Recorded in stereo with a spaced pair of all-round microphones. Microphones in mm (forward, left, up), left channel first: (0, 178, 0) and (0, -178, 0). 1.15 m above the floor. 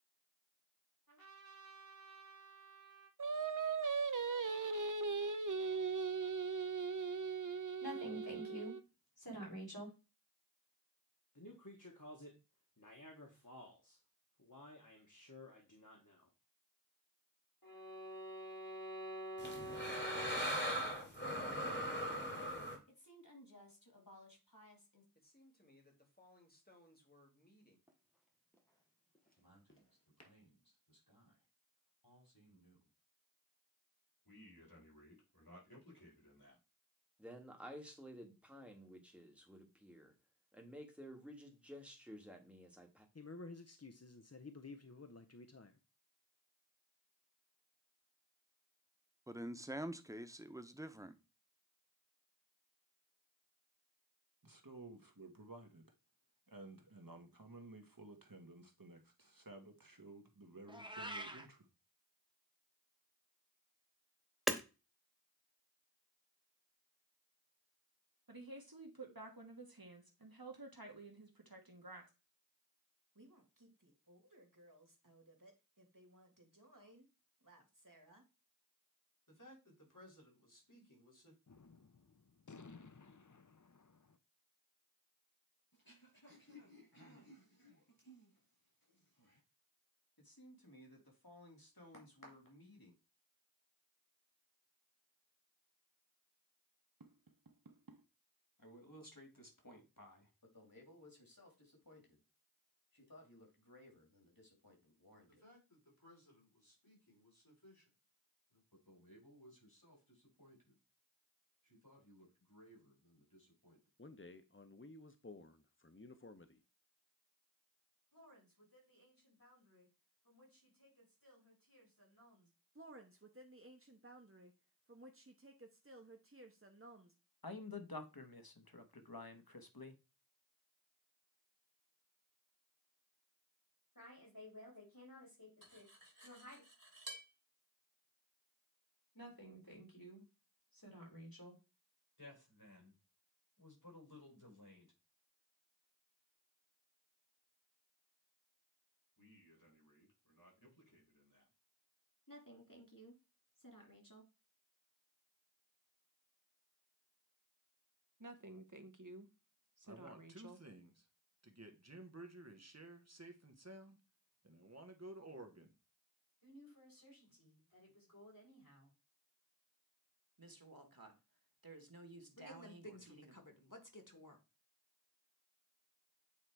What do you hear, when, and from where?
1.1 s a trumpet: 75° left (ahead or behind), 3.5 m
3.2 s singing: 60° right (ahead or behind), 0.5 m
7.8 s a woman speaking: 85° left, 4 m
11.3 s a man speaking: 60° left (ahead or behind), 1.2 m
17.6 s a violin: 70° left (ahead or behind), 1.7 m
19.4 s breathing: 30° left (ahead or behind), 2.0 m
22.9 s a woman speaking: 70° left (ahead or behind), 2.5 m
25.1 s a man speaking: 25° left (ahead or behind), 1.9 m
27.9 s running footsteps: 5° right (ahead or behind), 1.9 m; by 30.3 s 50° left (ahead or behind), 1.6 m
29.4 s a man speaking: 75° left (ahead or behind), 6 m
34.2 s a man speaking: 80° left, 4 m
37.2 s a man speaking: 5° right (ahead or behind), 1.6 m
43.1 s a man speaking: 45° left (ahead or behind), 0.5 m
49.3 s a man speaking: 10° right (ahead or behind), 0.6 m
54.4 s a man speaking: 70° right (ahead or behind), 1.3 m
60.7 s a cat meowing: 15° right (ahead or behind), 0.9 m
64.5 s hammering: centre (ahead or behind), 0.9 m
68.3 s a woman speaking: 75° right (ahead or behind), 1.3 m
73.2 s a woman speaking: 60° right (ahead or behind), 2 m
79.3 s a man speaking: 60° left (ahead or behind), 3 m
81.5 s a gunshot: 55° left (ahead or behind), 0.5 m
85.7 s throat clearing: 75° left (ahead or behind), 5 m
90.2 s a man speaking: 75° left (ahead or behind), 2.5 m
91.9 s a crack: 65° left (ahead or behind), 3 m
97.0 s tapping: 70° right (ahead or behind), 0.7 m
98.6 s a man speaking: 65° left (ahead or behind), 2 m
100.4 s a man speaking: 70° left (ahead or behind), 2.5 m
105.3 s a man speaking: 80° left, 3.5 m
108.7 s a man speaking: 80° left, 4.5 m
114.0 s a man speaking: 35° left (ahead or behind), 0.5 m
118.1 s a woman speaking: 70° left (ahead or behind), 4.5 m
122.8 s a woman speaking: 35° right (ahead or behind), 0.8 m
127.4 s a man speaking: 80° left, 1.1 m
133.9 s a woman speaking: 75° left (ahead or behind), 3 m
135.6 s cutlery clinking: 60° right (ahead or behind), 2 m
139.2 s a woman speaking: 75° left (ahead or behind), 3.5 m
142.2 s a woman speaking: 85° left, 5 m
149.2 s a man speaking: 80° left, 5.5 m
152.3 s a woman speaking: 65° left (ahead or behind), 2.5 m
158.2 s a woman speaking: 60° right (ahead or behind), 0.9 m
159.9 s a man speaking: 45° right (ahead or behind), 1.0 m
166.4 s a woman speaking: 80° left, 6 m
170.4 s a woman speaking: 75° right (ahead or behind), 1.5 m
172.4 s a woman speaking: 60° left (ahead or behind), 1.4 m